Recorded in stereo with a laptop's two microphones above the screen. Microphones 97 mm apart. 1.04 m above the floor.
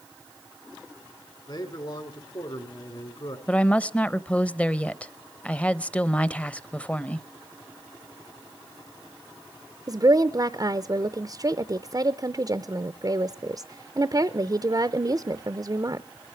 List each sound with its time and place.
1.5 s a man speaking: 55° left (ahead or behind), 3.5 m
3.5 s a woman speaking: 15° left (ahead or behind), 0.7 m
9.9 s a woman speaking: 40° right (ahead or behind), 0.5 m